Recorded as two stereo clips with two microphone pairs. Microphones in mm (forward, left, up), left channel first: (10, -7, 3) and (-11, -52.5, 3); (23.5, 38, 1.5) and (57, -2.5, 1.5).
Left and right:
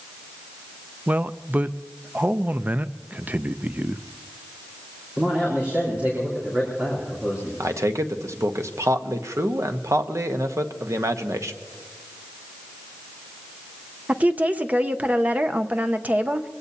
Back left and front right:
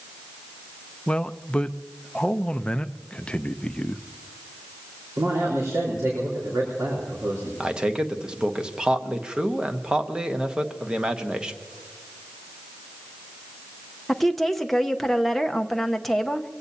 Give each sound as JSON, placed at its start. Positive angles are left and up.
{"t": 1.1, "sound": "a man speaking", "azimuth_deg": -160, "distance_m": 0.5}
{"t": 5.2, "sound": "a man speaking", "azimuth_deg": -55, "distance_m": 4.0}
{"t": 7.6, "sound": "a man speaking", "azimuth_deg": -120, "distance_m": 1.1}
{"t": 14.1, "sound": "a woman speaking", "azimuth_deg": -145, "distance_m": 0.8}